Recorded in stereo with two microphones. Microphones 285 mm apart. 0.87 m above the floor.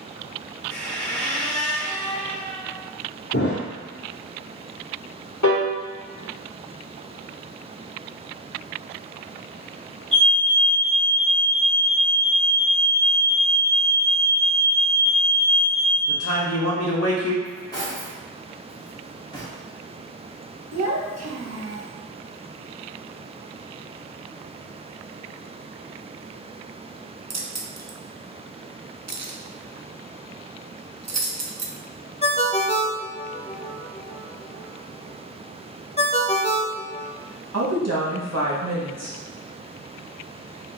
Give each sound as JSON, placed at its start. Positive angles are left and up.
{"t": 0.7, "sound": "a squeak", "side_deg": 5, "distance_m": 1.8}
{"t": 3.3, "sound": "a thud", "side_deg": 35, "distance_m": 1.8}
{"t": 5.4, "sound": "a piano", "side_deg": 70, "distance_m": 1.1}
{"t": 10.1, "sound": "a fire alarm", "side_deg": -40, "distance_m": 1.7}
{"t": 16.1, "sound": "a man speaking", "side_deg": 55, "distance_m": 0.9}
{"t": 17.4, "sound": "cutlery clinking", "side_deg": 15, "distance_m": 1.3}
{"t": 20.7, "sound": "a child speaking", "side_deg": -65, "distance_m": 0.9}
{"t": 27.3, "sound": "keys jangling", "side_deg": -65, "distance_m": 0.7}
{"t": 32.2, "sound": "a ringtone", "side_deg": 20, "distance_m": 0.5}
{"t": 37.5, "sound": "a woman speaking", "side_deg": -65, "distance_m": 1.2}